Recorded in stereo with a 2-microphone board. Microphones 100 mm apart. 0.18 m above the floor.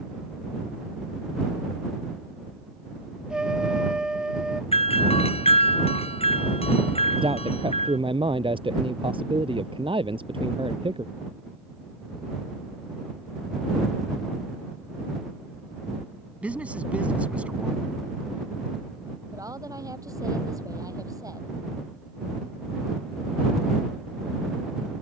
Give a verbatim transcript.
Doubt that crept through my mind as to any possibility of connivance between her and Pickering. Business is business, Mister Warren. But all that I have to say in this way I have said.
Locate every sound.
3.3 s a trumpet: 10° right (ahead or behind)
4.7 s a doorbell: 80° left
7.2 s a man speaking: 60° right (ahead or behind)
16.4 s a man speaking: 15° right (ahead or behind)
19.3 s a woman speaking: 35° right (ahead or behind)